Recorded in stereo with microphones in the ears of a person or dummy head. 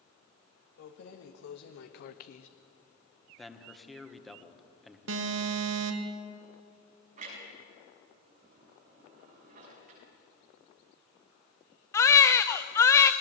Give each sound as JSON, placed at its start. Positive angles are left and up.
{"t": 0.8, "sound": "keys jangling", "side_deg": 75, "distance_m": 1.9}
{"t": 3.4, "sound": "a man speaking", "side_deg": 0, "distance_m": 1.5}
{"t": 5.1, "sound": "an alarm", "side_deg": -85, "distance_m": 1.6}
{"t": 7.2, "sound": "a clunk", "side_deg": -45, "distance_m": 7.0}
{"t": 11.9, "sound": "a baby crying", "side_deg": 15, "distance_m": 0.5}